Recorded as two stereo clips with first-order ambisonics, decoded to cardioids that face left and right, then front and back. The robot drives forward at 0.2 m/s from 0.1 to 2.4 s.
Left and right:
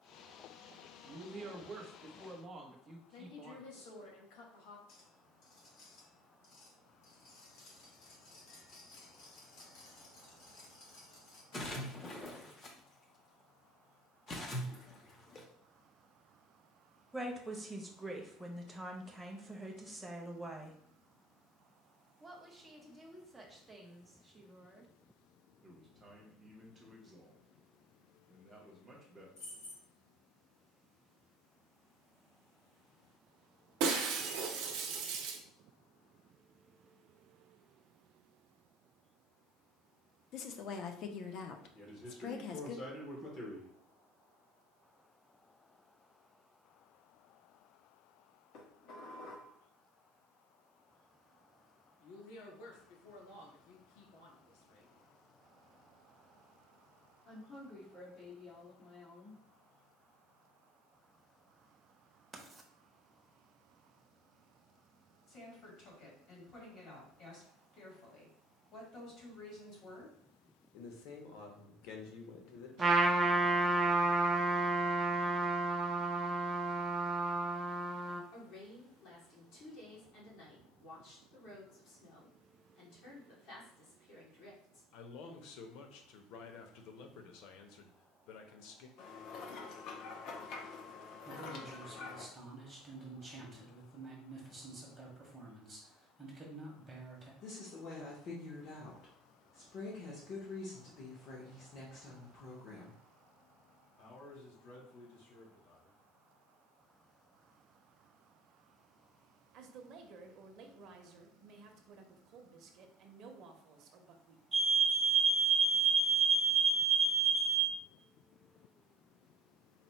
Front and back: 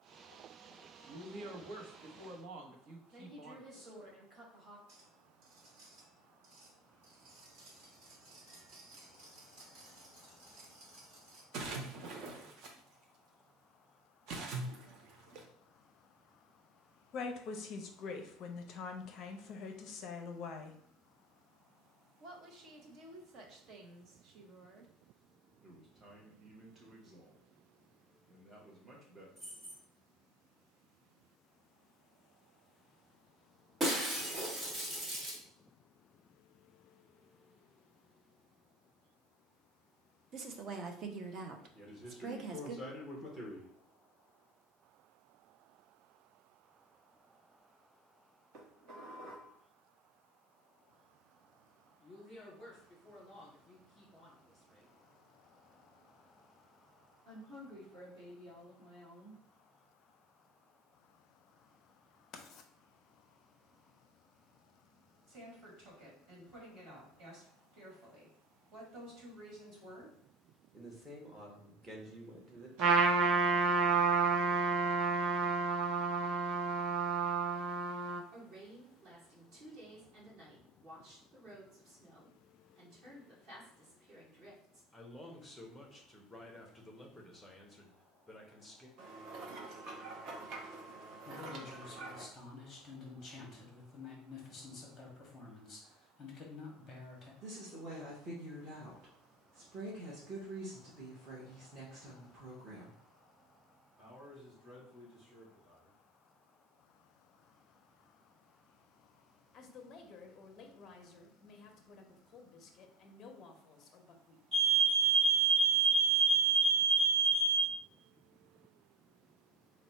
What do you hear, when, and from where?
1.0 s a woman speaking: 135° right, 0.5 m; by 4.1 s 155° right, 0.7 m
3.1 s a woman speaking: 105° left, 1.8 m
4.9 s a clink: 140° left, 1.4 m
11.5 s a splash: 160° left, 0.6 m
17.1 s a woman speaking: 5° right, 0.5 m
22.2 s a woman speaking: 160° right, 0.7 m
25.6 s a man speaking: 140° right, 0.7 m
29.4 s keys jangling: 95° left, 0.9 m
33.8 s breaking glass: 110° right, 0.8 m
40.3 s a woman speaking: 130° left, 0.5 m
41.8 s a man speaking: 115° left, 0.9 m
48.5 s dishes clattering: 135° left, 1.1 m
52.0 s a woman speaking: 80° left, 1.3 m
57.2 s a woman speaking: 140° left, 1.4 m
62.3 s writing: 20° right, 0.5 m
65.3 s a woman speaking: 135° left, 1.9 m
70.7 s a man speaking: 105° left, 1.0 m
72.8 s a trumpet: 155° right, 0.5 m
78.3 s a woman speaking: 125° left, 1.7 m
84.9 s a man speaking: 85° left, 0.7 m
89.0 s dishes clattering: 135° left, 0.7 m
91.2 s a man speaking: 35° right, 1.0 m
97.4 s a woman speaking: 125° left, 1.0 m
104.0 s a man speaking: 100° left, 2 m
109.5 s a woman speaking: 55° right, 0.7 m
114.5 s a fire alarm: 155° right, 2 m